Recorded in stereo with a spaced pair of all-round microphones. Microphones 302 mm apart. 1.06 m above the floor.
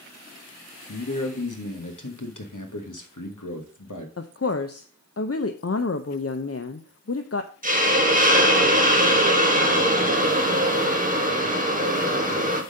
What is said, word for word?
Neither of these men attempted to hamper his free growth by... Of course, a really honorable young man would have got...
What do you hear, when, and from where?
0.9 s a man speaking: 80° left, 1.3 m
4.2 s a woman speaking: 50° left (ahead or behind), 0.5 m
7.6 s a hiss: 25° right (ahead or behind), 1.4 m